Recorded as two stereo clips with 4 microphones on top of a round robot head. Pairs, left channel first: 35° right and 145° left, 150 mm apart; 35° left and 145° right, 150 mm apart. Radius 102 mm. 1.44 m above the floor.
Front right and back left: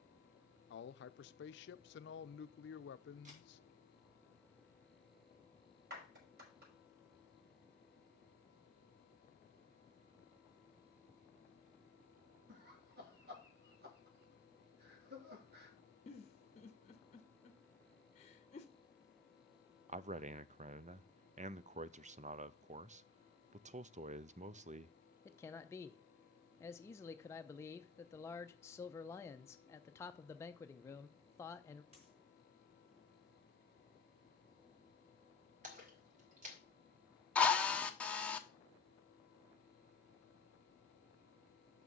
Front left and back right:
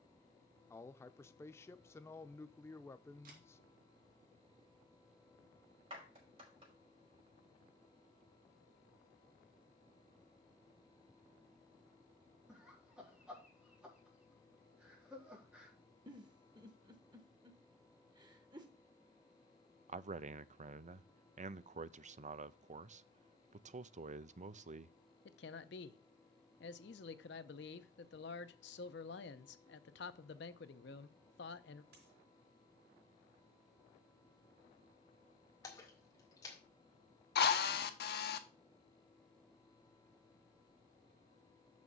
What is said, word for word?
all hyperspaceships and all nuclear weapons. I've read Anna Karenina and the Kreutzer Sonata, of course, but Tolstoy is mostly... It cannot be. As easily could I believe that the large silver lions at the top of the banqueting room thought and...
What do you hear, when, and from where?
0.7 s a man speaking: 35° right, 0.5 m
3.2 s a camera shutter: 175° right, 2.5 m
5.9 s a clap: 160° left, 5.5 m
12.5 s laughter: 135° left, 3.5 m
16.1 s a giggle: 80° right, 0.8 m
19.9 s a man speaking: straight behind, 0.5 m
25.2 s a man speaking: 35° left, 0.6 m
31.9 s a dropped coin: 170° right, 4 m
35.6 s a splash: 105° left, 1.9 m
37.4 s a drill: 45° left, 1.2 m